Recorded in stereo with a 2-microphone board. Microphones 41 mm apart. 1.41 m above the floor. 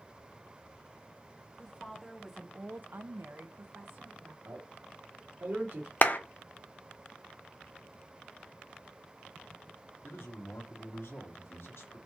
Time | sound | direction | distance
1.6 | a woman speaking | 15° left (ahead or behind) | 1.1 m
4.5 | a man speaking | 75° right (ahead or behind) | 1.4 m
6.0 | a clap | 50° left (ahead or behind) | 0.6 m
10.0 | a man speaking | 85° left | 1.2 m